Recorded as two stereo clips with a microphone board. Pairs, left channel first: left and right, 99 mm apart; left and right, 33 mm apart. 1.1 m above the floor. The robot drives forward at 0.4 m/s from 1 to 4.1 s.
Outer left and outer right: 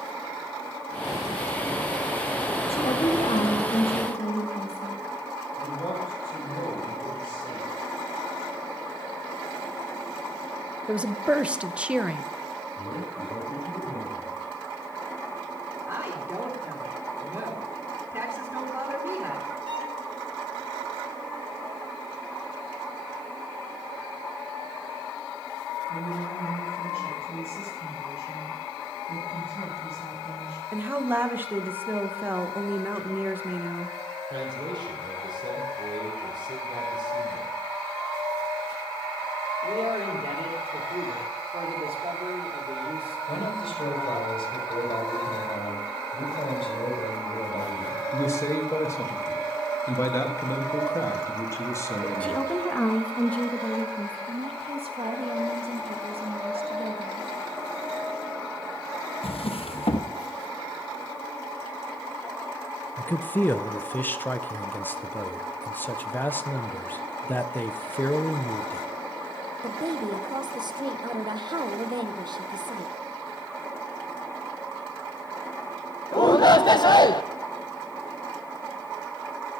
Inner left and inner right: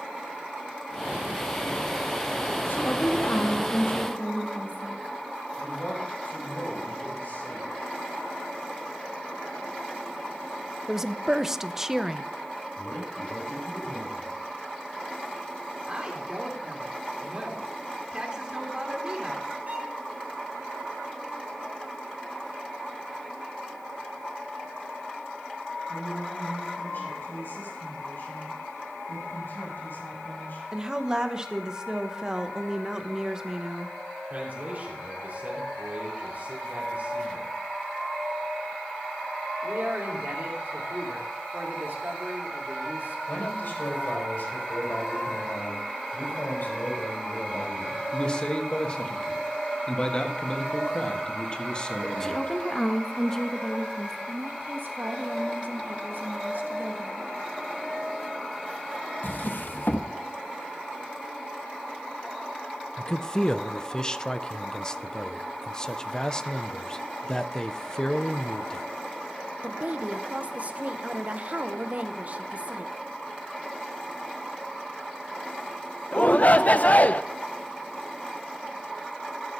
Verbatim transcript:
Stepping out into the desert. There was a burst of cheering. I don't know. No. Taxes don't bother me now. And how lavishly the snow fell, only mountaineers may know. Translation of the seventh voyage of Sigmund the Seaman. We are indebted to Buddha for the discovery of the use of the storytellers que pueda diferente do U S A Bioscience, and by that the medical craft of which he was so in. She opened her eyes and drew the baby close, and that place far the omens and peoples and rose to their bed. I could feel the fish striking against the boat in such vast numbers that they fairly moved it. The baby across the street uttered a howl of anguish at the sight.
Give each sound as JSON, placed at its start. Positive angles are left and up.
{"t": 2.7, "sound": "a woman speaking", "side_deg": 75, "distance_m": 2.0}
{"t": 5.6, "sound": "a man speaking", "side_deg": 55, "distance_m": 5.5}
{"t": 10.9, "sound": "a woman speaking", "side_deg": -10, "distance_m": 0.5}
{"t": 12.8, "sound": "a man speaking", "side_deg": 65, "distance_m": 6.0}
{"t": 15.9, "sound": "a woman speaking", "side_deg": -25, "distance_m": 2.5}
{"t": 19.7, "sound": "a violin", "side_deg": -55, "distance_m": 5.0}
{"t": 25.9, "sound": "a woman speaking", "side_deg": 85, "distance_m": 7.5}
{"t": 30.7, "sound": "a woman speaking", "side_deg": -20, "distance_m": 1.2}
{"t": 34.3, "sound": "a man speaking", "side_deg": -55, "distance_m": 4.0}
{"t": 39.6, "sound": "a man speaking", "side_deg": -70, "distance_m": 2.5}
{"t": 43.3, "sound": "a man speaking", "side_deg": 70, "distance_m": 4.0}
{"t": 48.1, "sound": "a man speaking", "side_deg": 30, "distance_m": 1.6}
{"t": 52.2, "sound": "a woman speaking", "side_deg": 10, "distance_m": 1.1}
{"t": 54.3, "sound": "a woman speaking", "side_deg": -70, "distance_m": 1.6}
{"t": 59.2, "sound": "a drawer", "side_deg": 70, "distance_m": 0.8}
{"t": 63.0, "sound": "a man speaking", "side_deg": 20, "distance_m": 0.5}
{"t": 69.6, "sound": "a woman speaking", "side_deg": -45, "distance_m": 0.8}
{"t": 76.1, "sound": "a shout", "side_deg": 45, "distance_m": 0.6}